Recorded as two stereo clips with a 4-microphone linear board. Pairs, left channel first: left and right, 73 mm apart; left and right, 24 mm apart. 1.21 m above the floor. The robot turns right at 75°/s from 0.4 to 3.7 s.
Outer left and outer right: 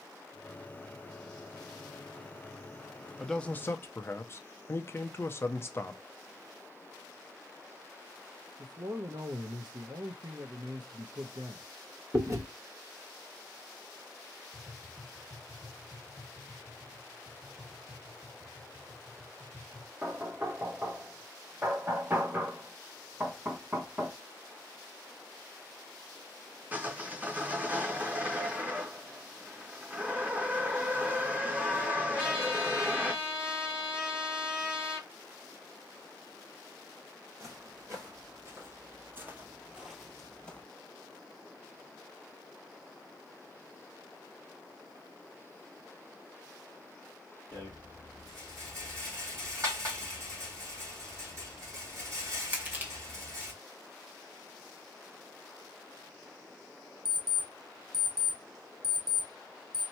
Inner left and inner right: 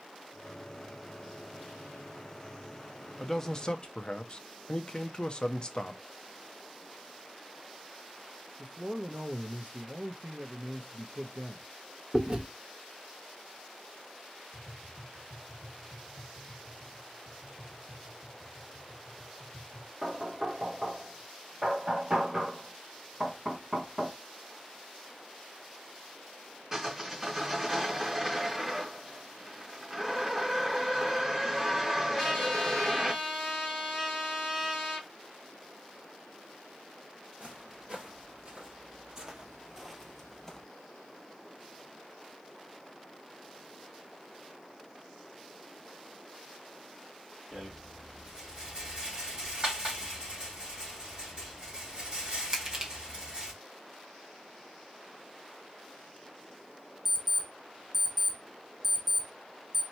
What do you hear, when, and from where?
3.2 s a man speaking: straight ahead, 0.7 m; by 6.0 s 40° left, 0.7 m
8.6 s a man speaking: 70° right (ahead or behind), 0.8 m
12.1 s chewing: 40° right (ahead or behind), 1.2 m
14.5 s tapping: 20° right (ahead or behind), 2.0 m
20.0 s knocking: 25° right (ahead or behind), 0.8 m
26.7 s sawing: 25° right (ahead or behind), 3 m
32.1 s a trumpet: 10° right (ahead or behind), 2.5 m
37.4 s footsteps: 45° right (ahead or behind), 2.5 m; by 40.7 s 15° left (ahead or behind), 1.3 m
47.5 s a rattle: 40° right (ahead or behind), 3 m
52.5 s crushing: 25° right (ahead or behind), 1.6 m
57.0 s an alarm clock: 5° right (ahead or behind), 1.3 m